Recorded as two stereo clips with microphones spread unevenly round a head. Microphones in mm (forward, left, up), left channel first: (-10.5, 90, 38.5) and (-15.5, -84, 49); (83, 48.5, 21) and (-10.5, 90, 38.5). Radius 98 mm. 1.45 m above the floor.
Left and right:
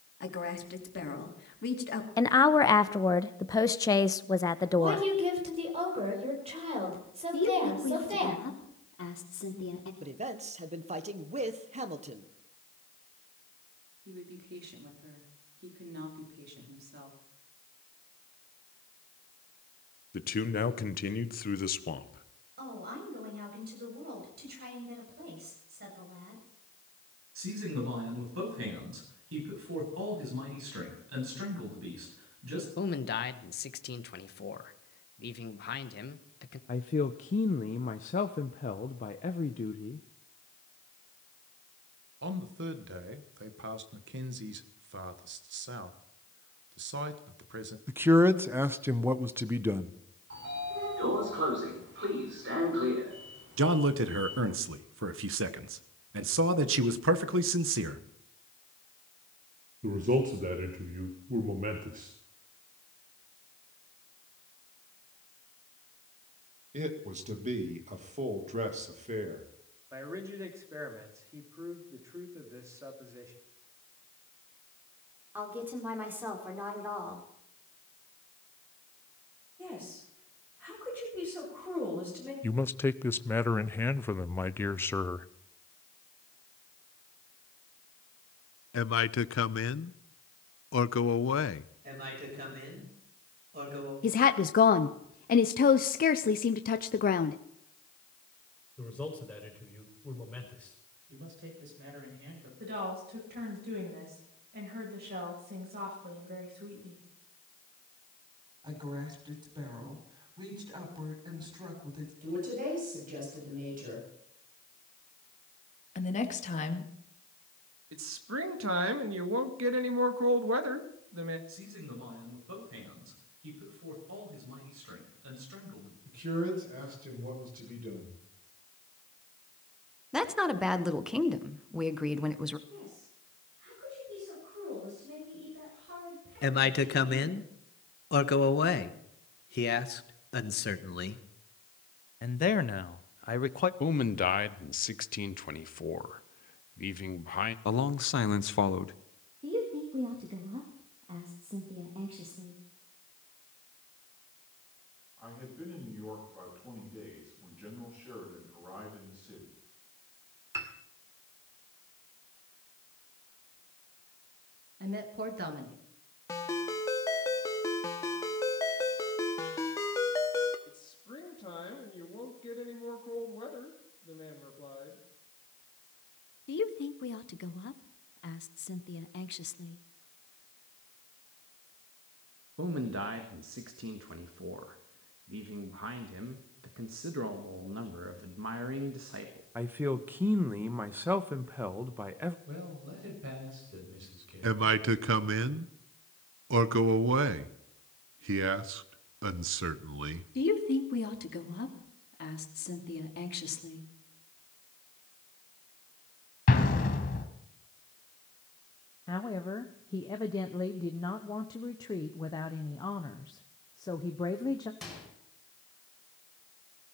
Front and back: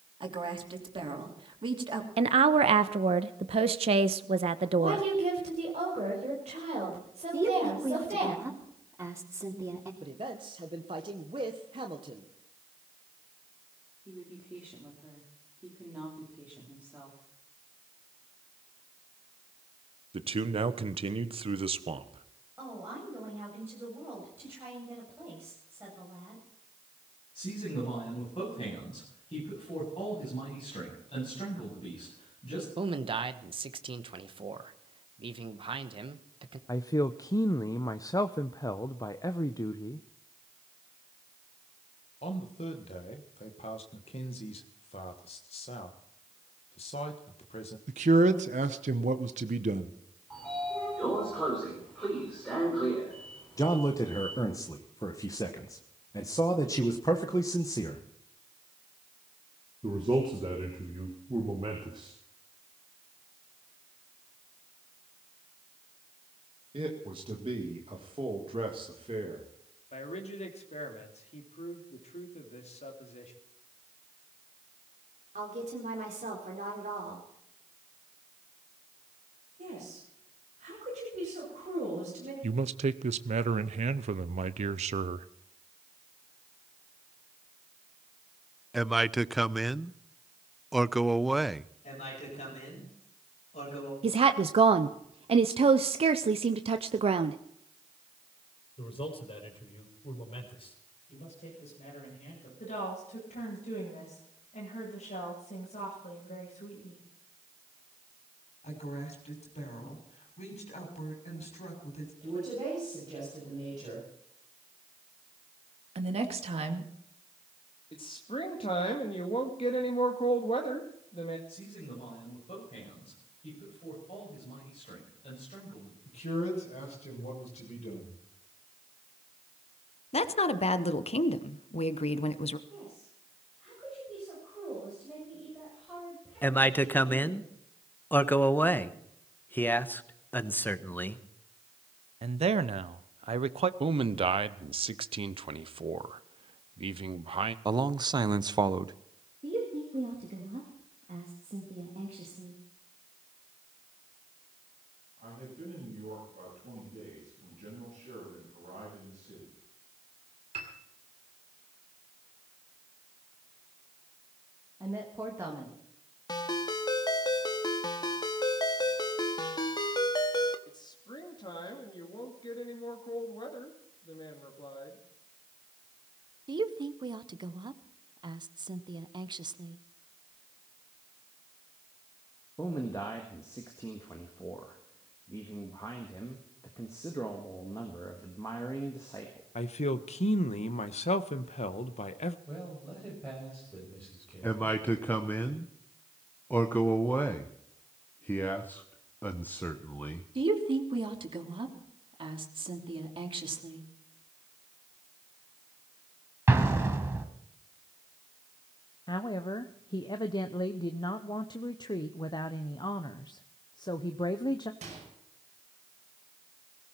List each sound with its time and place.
0.2 s a woman speaking: 120° left, 3 m
2.2 s a woman speaking: 160° left, 0.7 m
4.8 s a woman speaking: 150° right, 5 m
7.3 s a woman speaking: 90° left, 3 m
10.0 s a man speaking: 145° right, 1.3 m
14.1 s a woman speaking: 125° right, 4 m
20.1 s a man speaking: 125° left, 1.2 m
22.6 s a woman speaking: 125° right, 7.5 m
27.4 s a man speaking: 85° right, 8.5 m
32.8 s a man speaking: 120° left, 1.2 m
36.7 s a man speaking: 35° left, 0.6 m
42.2 s a man speaking: 65° right, 1.4 m
47.9 s a man speaking: 170° right, 0.8 m
50.3 s a sliding door: 110° right, 5 m
53.6 s a man speaking: 95° right, 1.1 m
59.8 s a man speaking: 135° right, 1.6 m
66.7 s a man speaking: 145° right, 2.5 m
69.9 s a man speaking: 15° right, 2.5 m
75.3 s a woman speaking: 170° right, 4.5 m
79.6 s a woman speaking: 170° right, 9 m
82.4 s a man speaking: 165° left, 0.7 m
88.7 s a man speaking: 70° left, 0.5 m
91.8 s a man speaking: 50° right, 9 m
94.0 s a woman speaking: 125° left, 0.7 m
98.8 s a man speaking: 5° left, 4.5 m
101.1 s a man speaking: 65° right, 8 m
102.6 s a woman speaking: 55° right, 9.5 m
108.6 s a woman speaking: 25° right, 6.5 m
112.2 s a woman speaking: 135° right, 8 m
116.0 s a woman speaking: 140° left, 2.5 m
117.9 s a woman speaking: 85° right, 1.9 m
121.5 s a man speaking: 80° right, 7 m
126.0 s a man speaking: 45° right, 7 m
130.1 s a woman speaking: 5° right, 0.9 m
132.7 s a woman speaking: 115° right, 8 m
136.4 s a man speaking: 50° left, 1.1 m
142.2 s a man speaking: 130° left, 0.7 m
143.8 s a man speaking: 120° left, 0.9 m
147.7 s a man speaking: 105° left, 0.7 m
149.4 s a woman speaking: 150° right, 2.5 m
155.2 s a man speaking: 175° right, 9 m
160.5 s a piano: 160° right, 2.0 m
164.8 s a woman speaking: 125° right, 2.5 m
166.3 s a ringtone: 15° left, 1.0 m
170.7 s a woman speaking: 25° left, 2.5 m
176.5 s a woman speaking: 110° left, 1.2 m
182.6 s a man speaking: 100° right, 1.4 m
189.6 s a man speaking: 15° right, 0.9 m
192.5 s a man speaking: 110° right, 6.5 m
194.4 s a man speaking: 105° right, 0.8 m
200.3 s a woman speaking: 120° left, 3 m
206.5 s an explosion: 115° left, 1.7 m
209.1 s a woman speaking: 20° left, 0.9 m
214.8 s a microwave: straight behind, 6 m